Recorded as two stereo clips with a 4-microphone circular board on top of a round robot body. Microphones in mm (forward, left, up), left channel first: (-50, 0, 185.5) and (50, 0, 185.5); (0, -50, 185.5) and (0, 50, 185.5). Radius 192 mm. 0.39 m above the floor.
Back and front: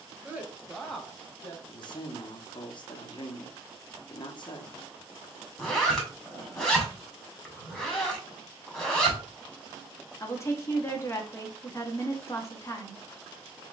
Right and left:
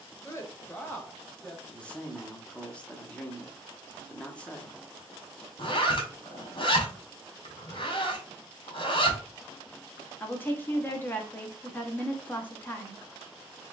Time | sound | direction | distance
0.2 | a woman speaking | 55° right | 1.4 m
1.7 | a man speaking | 165° right | 1.1 m
5.6 | a zipper | 100° right | 1.8 m
10.2 | a woman speaking | 145° right | 1.4 m